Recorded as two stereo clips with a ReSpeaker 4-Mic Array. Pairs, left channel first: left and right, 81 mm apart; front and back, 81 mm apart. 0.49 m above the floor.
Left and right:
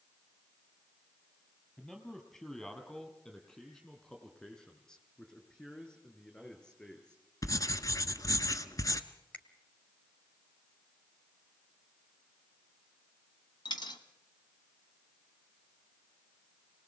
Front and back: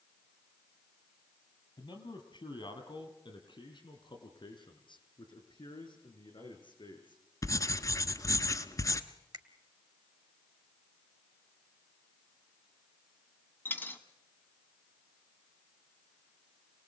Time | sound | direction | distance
1.8 | a man speaking | 10° left | 4 m
7.4 | writing | 45° left | 1.2 m
9.3 | a finger snap | 160° left | 2 m
13.7 | a dropped coin | 65° left | 1.5 m